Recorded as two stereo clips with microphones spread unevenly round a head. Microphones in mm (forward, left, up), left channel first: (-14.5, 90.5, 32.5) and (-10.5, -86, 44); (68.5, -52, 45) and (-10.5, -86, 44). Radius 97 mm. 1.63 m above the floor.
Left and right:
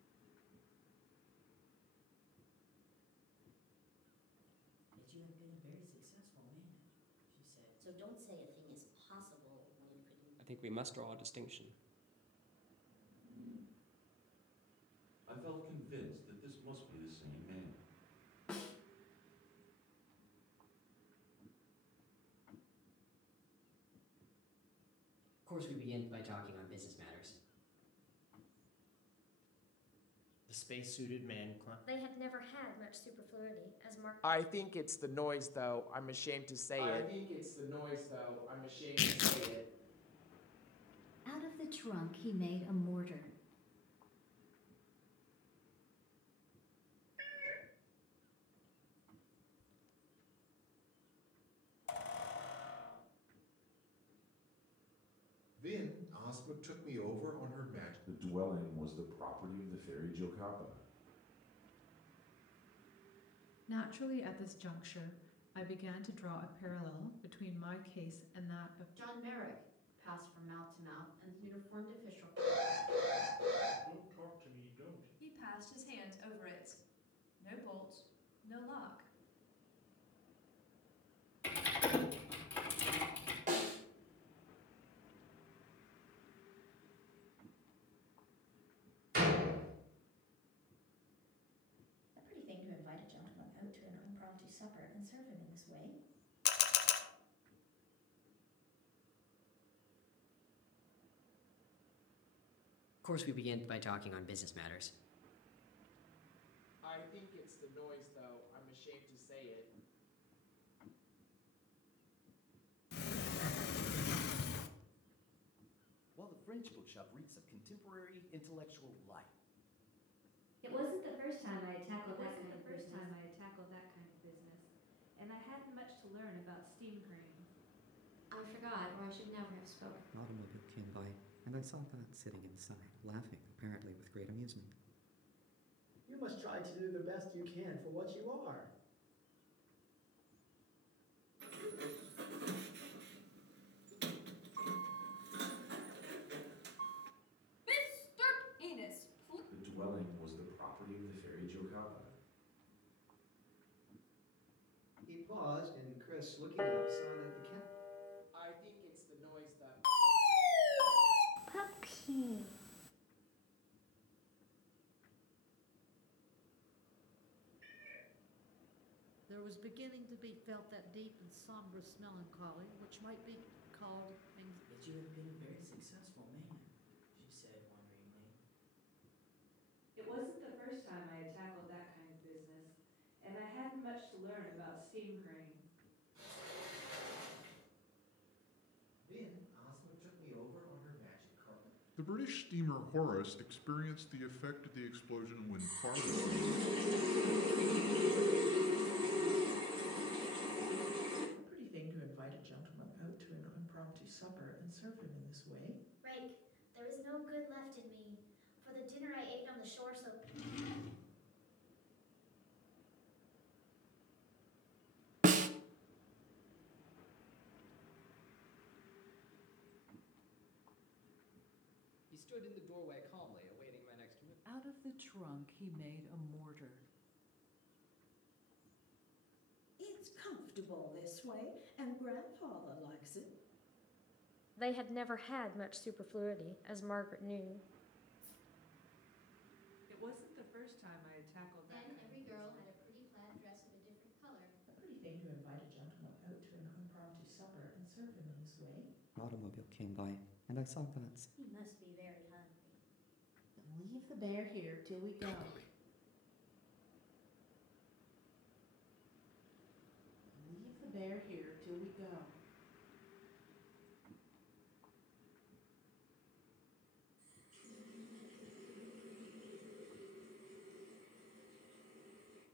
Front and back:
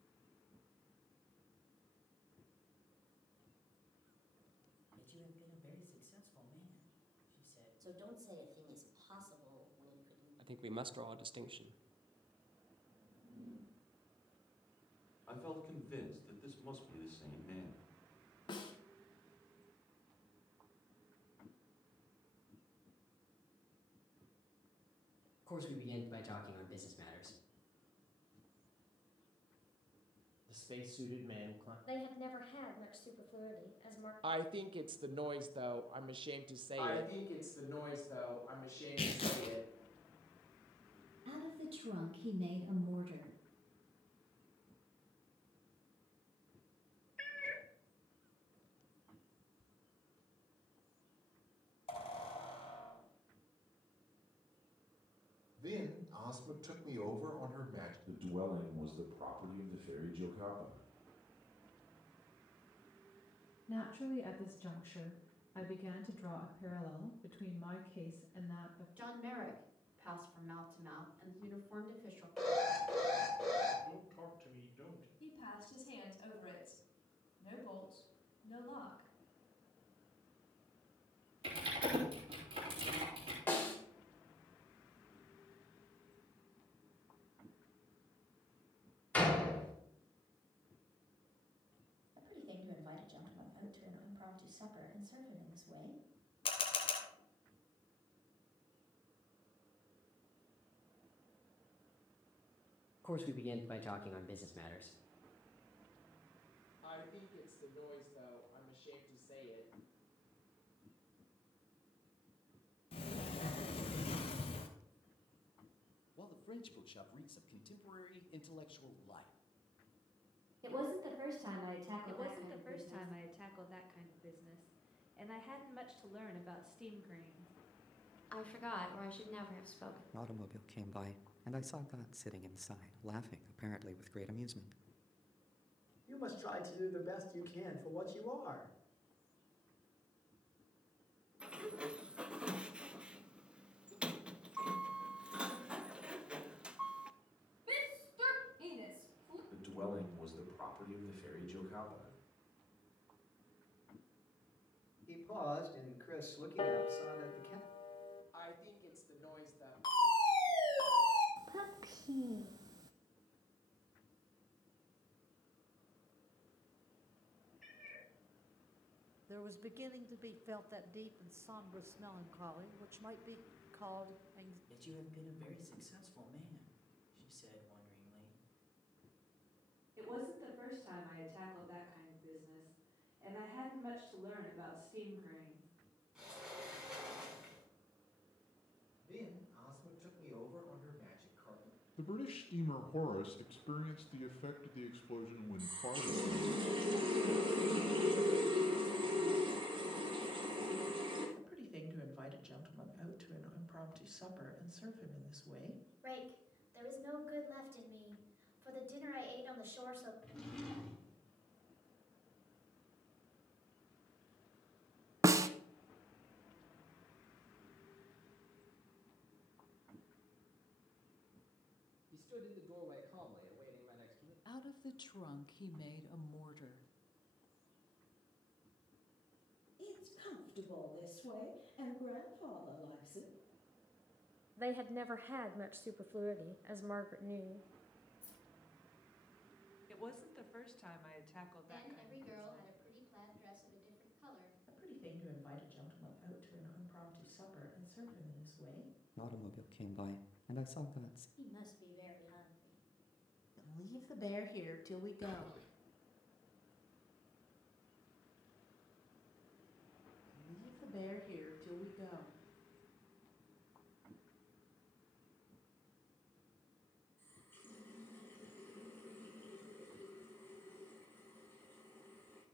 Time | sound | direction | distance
5.0 | a man speaking | 45° right | 6 m
7.8 | a woman speaking | 115° right | 3.5 m
10.4 | a man speaking | 140° right | 0.8 m
12.9 | a whoosh | 110° right | 3.5 m
15.3 | a man speaking | 50° right | 6.5 m
18.5 | a snare drum | 5° left | 2 m
25.5 | a man speaking | 30° right | 2.5 m
30.5 | a man speaking | 140° left | 1.5 m
31.9 | a woman speaking | 65° left | 1.7 m
34.2 | a woman speaking | 165° left | 0.5 m
36.8 | a woman speaking | 30° right | 3.5 m
39.0 | tearing paper | 75° left | 0.9 m
41.2 | a woman speaking | 175° left | 1.8 m
47.2 | a cat meowing | 40° right | 0.9 m
49.6 | a squeak | 60° left | 3.5 m
55.6 | a man speaking | 120° right | 3.5 m
58.1 | a man speaking | 150° right | 2.0 m
63.7 | a woman speaking | 100° left | 2.0 m
69.0 | a woman speaking | 85° right | 7 m
72.4 | an alarm | 65° right | 7 m
73.8 | a man speaking | 60° right | 4.5 m
75.2 | a woman speaking | 60° left | 3.5 m
81.4 | typing on a keyboard | 170° left | 3.5 m
83.5 | a snare drum | 45° right | 3 m
89.1 | a door slam | 50° right | 3 m
92.2 | a woman speaking | 130° right | 4 m
96.5 | a camera shutter | 60° left | 1.2 m
103.0 | a man speaking | 100° left | 0.8 m
106.8 | a woman speaking | 55° left | 1.6 m
112.9 | a sliding door | 55° left | 0.9 m
116.2 | a man speaking | 10° left | 1.4 m
120.6 | a woman speaking | 115° right | 2 m
122.1 | a woman speaking | 75° right | 1.3 m
128.3 | a woman speaking | 50° right | 1.4 m
130.1 | a man speaking | 65° right | 0.7 m
136.1 | a man speaking | 40° right | 4.5 m
141.4 | a sliding door | 80° right | 0.6 m
147.7 | a shout | 150° left | 2 m
149.5 | a man speaking | 60° right | 6 m
155.1 | a man speaking | 45° right | 4.5 m
156.6 | a piano | 10° left | 1.2 m
158.3 | a woman speaking | 25° right | 3.5 m
159.8 | a fire alarm | 65° left | 2.5 m
161.4 | a child speaking | 175° right | 0.6 m
167.6 | a cat meowing | 70° right | 3.5 m
169.3 | a man speaking | 100° right | 0.9 m
174.7 | a man speaking | 65° right | 5.5 m
180.0 | a woman speaking | 105° right | 4 m
186.2 | a sliding door | 75° right | 6.5 m
189.0 | a man speaking | 65° right | 6.5 m
192.0 | a man speaking | 65° left | 1.0 m
195.6 | a running tap | 145° right | 2.5 m
201.4 | a woman speaking | 75° right | 3.5 m
206.0 | a woman speaking | 95° right | 6 m
210.2 | a drawer | 105° left | 1.4 m
215.2 | a snare drum | 115° right | 0.5 m
222.1 | a man speaking | 140° left | 1.8 m
224.4 | a woman speaking | 10° right | 1.1 m
229.8 | a woman speaking | 60° left | 2.5 m
234.6 | a woman speaking | straight behind | 0.5 m
238.2 | keys jangling | 40° right | 5 m
239.9 | a woman speaking | 55° right | 2 m
241.6 | a woman speaking | 85° right | 5.5 m
244.7 | a woman speaking | 45° right | 3 m
249.2 | a man speaking | 35° left | 0.7 m
251.4 | a woman speaking | 10° right | 3 m
253.6 | a woman speaking | 20° right | 1.3 m
255.2 | whispering | 125° left | 0.6 m
260.3 | a woman speaking | 35° right | 1.9 m
267.2 | a running tap | 45° right | 6 m